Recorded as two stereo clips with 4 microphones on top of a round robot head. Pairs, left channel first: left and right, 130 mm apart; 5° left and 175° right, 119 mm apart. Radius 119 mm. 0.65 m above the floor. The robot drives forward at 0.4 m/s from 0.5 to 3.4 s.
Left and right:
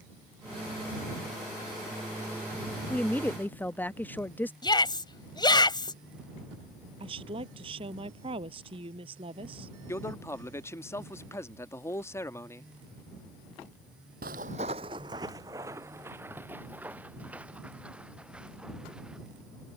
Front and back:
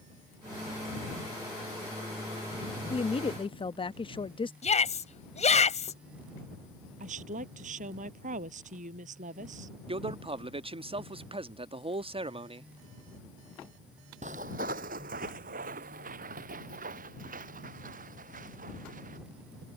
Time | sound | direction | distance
2.9 | a woman speaking | 15° left | ?
4.6 | a shout | 35° left | ?
7.0 | a woman speaking | 145° right | ?
9.9 | a man speaking | 155° left | ?
14.2 | footsteps | 125° right | ?